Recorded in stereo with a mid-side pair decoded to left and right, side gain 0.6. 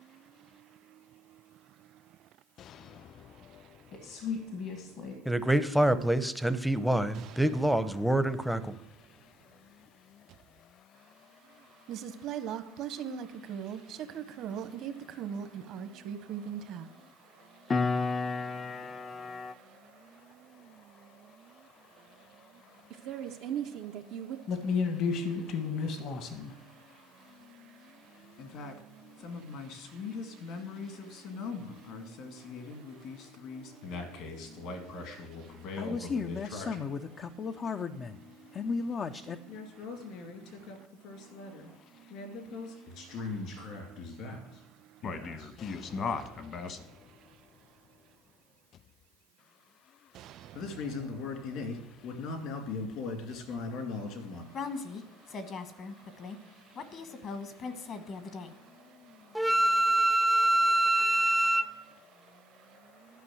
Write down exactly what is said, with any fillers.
It's sweet to be a slave. In a great fireplace, ten feet wide, big logs roared and crackled. Missus Blaylock, blushing like a girl, shook her curl and gave the Colonel an arch, reproving tap. If there is anything that you would... Let me introduce you to Miss Lawson. In fact, some of my sweetest memories of Sonoma are associated with these three... In that case, the light pressure will prevail. I was here last summer with a couple of Harvard men, and we lodged at... Nurse Rosemary took up the first letter. Read the post... What strange craft is that? My dear, he is not ambassador. For this reason, the word innate would not now be employed to describe our knowledge of luck. Bronzy, said Jasper quickly, what do you suppose Prince said the other day?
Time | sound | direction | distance
3.9 | a woman speaking | 65° left | 1.8 m
5.2 | a man speaking | 5° left | 0.7 m
11.9 | a woman speaking | 55° right | 1.1 m
17.7 | a piano | 35° left | 0.5 m
22.9 | a woman speaking | 65° right | 0.7 m
24.5 | a man speaking | 60° left | 1.4 m
28.4 | a woman speaking | 65° left | 2.0 m
33.8 | a man speaking | 70° left | 2 m
35.8 | a man speaking | 45° left | 0.5 m
39.5 | a woman speaking | 70° left | 2.5 m
42.9 | a man speaking | 70° left | 2.5 m
45.0 | a man speaking | 50° left | 1.2 m
50.5 | a man speaking | 70° left | 2.5 m
54.5 | a woman speaking | 50° left | 1.3 m
59.4 | a flute | 5° left | 0.5 m